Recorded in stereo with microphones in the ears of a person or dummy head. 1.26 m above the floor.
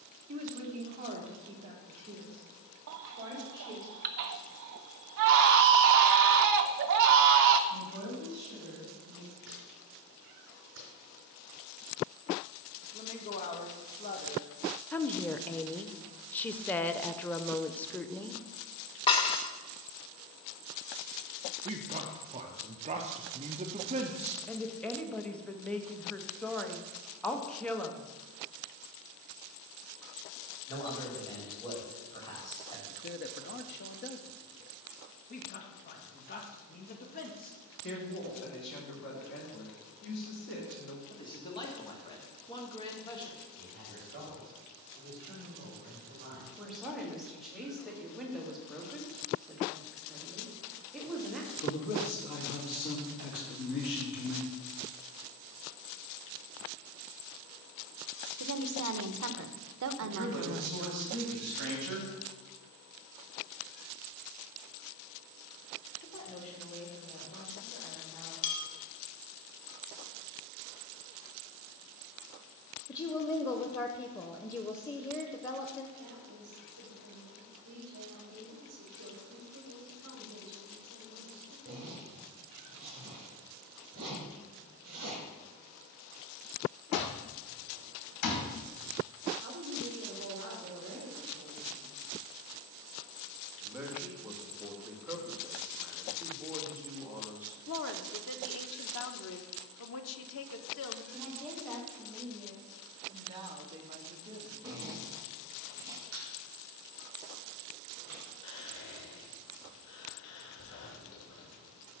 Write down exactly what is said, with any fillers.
He was working hard to keep back the tears. Twice chased and boiled with sugar. Let me go out and flood her. Come here, Amy, she said after a moment's scrutiny. We've got to find some drastic means of defense. And if anybody's been making her sorry, I'll kill him. No other defendant would, perhaps. It's clear that Bernard Shaw does. We've got to find some drastic means of defense. Here, Walt and his younger brother Edward used to sit in the... This is delightful, my friend. One grand pleasure. You had your troubles. I was turning over into mine. We're sorry, Mister Chase, that your window was broken, said Frank steadily. It was an accident. For the rest, I have some explanation to make. His understanding and temper, though unlike yours. You're sort of sleepy, stranger. Put that notion away from that monster I don't know. But you will mingle with our people, and you will see here development.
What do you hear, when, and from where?
0.3 s a woman speaking: 40° right (ahead or behind), 1.9 m; by 3.9 s 20° right (ahead or behind), 3.5 m
2.9 s a baby crying: 65° right (ahead or behind), 0.6 m
7.7 s a woman speaking: 60° right (ahead or behind), 4 m
9.5 s a camera shutter: 60° right (ahead or behind), 4.5 m
12.8 s a woman speaking: 40° left (ahead or behind), 1.6 m
14.9 s a woman speaking: 10° left (ahead or behind), 0.5 m
19.1 s dishes clattering: 30° left (ahead or behind), 0.7 m
21.6 s a man speaking: 25° right (ahead or behind), 0.6 m
24.5 s a woman speaking: 5° left (ahead or behind), 1.0 m
30.7 s a man speaking: 20° left (ahead or behind), 3 m
32.9 s a man speaking: 50° left (ahead or behind), 0.8 m
35.3 s a man speaking: 50° left (ahead or behind), 1.8 m
37.8 s a woman speaking: 70° left (ahead or behind), 3 m
41.1 s a man speaking: 25° left (ahead or behind), 1.9 m
43.6 s a man speaking: 45° right (ahead or behind), 3 m
46.6 s a woman speaking: centre (ahead or behind), 2.5 m
51.6 s a man speaking: 65° left (ahead or behind), 2.5 m
58.4 s a woman speaking: 75° right (ahead or behind), 0.8 m
60.0 s a man speaking: 55° right (ahead or behind), 3 m
66.0 s a woman speaking: 75° left (ahead or behind), 3.5 m
68.4 s a bell: 80° left, 1.7 m
72.9 s a woman speaking: 20° left (ahead or behind), 0.7 m
76.0 s a woman speaking: 50° right (ahead or behind), 3 m
81.7 s a zipper: 40° right (ahead or behind), 3.5 m
86.9 s an alarm clock: 70° left (ahead or behind), 3 m
89.4 s a woman speaking: 45° right (ahead or behind), 2 m
93.6 s a man speaking: 5° right (ahead or behind), 1.9 m
97.7 s a woman speaking: 70° left (ahead or behind), 1.1 m
101.1 s a woman speaking: 10° left (ahead or behind), 3 m
103.1 s a woman speaking: 25° right (ahead or behind), 1.5 m
104.6 s a zipper: 15° right (ahead or behind), 1.1 m
106.1 s a squeak: 65° right (ahead or behind), 3.5 m
108.4 s whispering: 70° left (ahead or behind), 2.5 m